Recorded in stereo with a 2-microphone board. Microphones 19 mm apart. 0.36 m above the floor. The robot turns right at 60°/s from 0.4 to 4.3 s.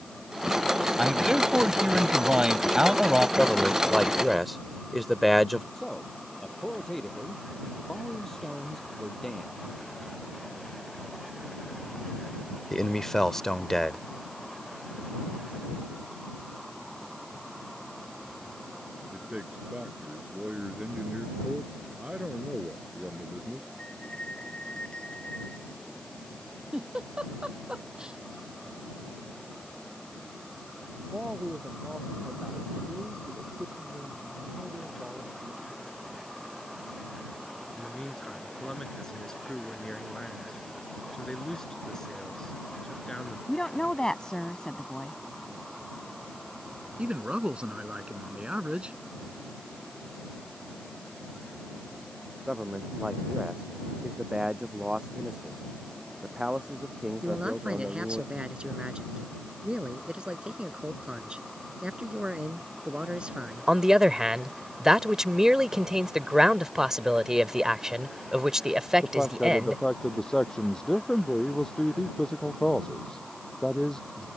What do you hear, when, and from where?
1.0 s a man speaking: 160° right; by 3.3 s 20° right
3.4 s a man speaking: 25° left (ahead or behind); by 5.7 s 5° right (ahead or behind)
5.8 s a man speaking: 20° left (ahead or behind)
12.7 s a man speaking: 20° left (ahead or behind)
19.1 s a man speaking: 75° right (ahead or behind)
23.8 s a bell: 85° left
26.7 s a giggle: 50° right (ahead or behind)
31.1 s a man speaking: 45° right (ahead or behind)
37.7 s a man speaking: 35° left (ahead or behind)
43.5 s a woman speaking: 45° left (ahead or behind)
47.0 s a man speaking: 70° right (ahead or behind)
52.5 s a man speaking: 40° right (ahead or behind)
57.2 s a man speaking: 65° right (ahead or behind)
63.7 s a man speaking: 30° right (ahead or behind)
69.0 s a man speaking: 35° left (ahead or behind)